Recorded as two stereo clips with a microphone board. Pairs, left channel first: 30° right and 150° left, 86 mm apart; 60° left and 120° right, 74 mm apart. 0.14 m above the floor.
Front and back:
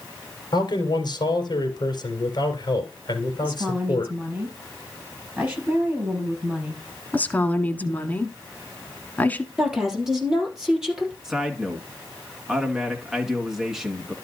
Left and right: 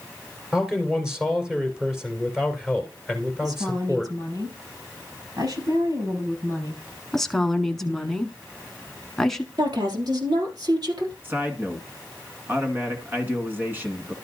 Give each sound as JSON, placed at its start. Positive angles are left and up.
{"t": 0.5, "sound": "a man speaking", "azimuth_deg": -40, "distance_m": 2.5}
{"t": 3.4, "sound": "a woman speaking", "azimuth_deg": -140, "distance_m": 4.5}
{"t": 7.1, "sound": "a woman speaking", "azimuth_deg": -15, "distance_m": 1.0}
{"t": 9.6, "sound": "a woman speaking", "azimuth_deg": -125, "distance_m": 3.0}
{"t": 11.2, "sound": "a man speaking", "azimuth_deg": -135, "distance_m": 1.9}